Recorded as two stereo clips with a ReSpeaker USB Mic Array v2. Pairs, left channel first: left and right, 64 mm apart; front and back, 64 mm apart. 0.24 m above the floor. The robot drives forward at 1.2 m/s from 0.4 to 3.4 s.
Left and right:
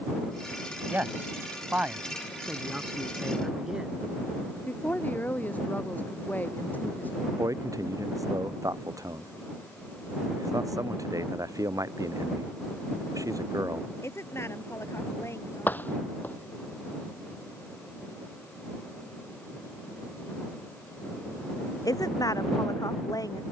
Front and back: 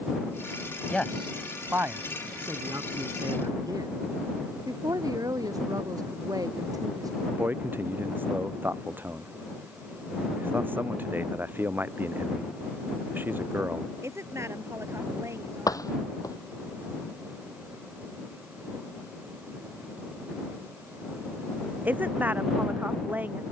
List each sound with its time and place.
0.9 s a man speaking: 55° right; by 4.0 s 170° right
4.7 s a woman speaking: 155° left
7.3 s a man speaking: 120° right
14.0 s a woman speaking: 135° left
15.7 s a door slam: 30° left
21.9 s a woman speaking: 115° left